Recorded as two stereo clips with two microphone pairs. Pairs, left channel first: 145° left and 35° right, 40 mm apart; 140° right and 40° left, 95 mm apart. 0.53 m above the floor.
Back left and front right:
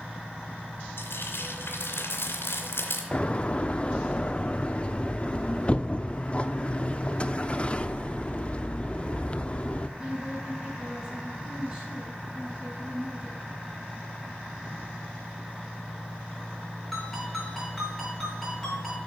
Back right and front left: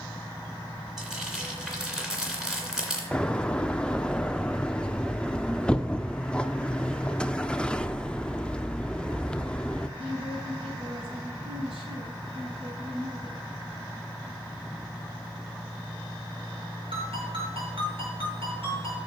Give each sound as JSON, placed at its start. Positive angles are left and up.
{"t": 1.0, "sound": "frying", "azimuth_deg": 125, "distance_m": 2.5}
{"t": 3.1, "sound": "a door slam", "azimuth_deg": 155, "distance_m": 0.6}
{"t": 10.0, "sound": "a woman speaking", "azimuth_deg": 35, "distance_m": 5.0}
{"t": 16.9, "sound": "a ringtone", "azimuth_deg": 60, "distance_m": 6.5}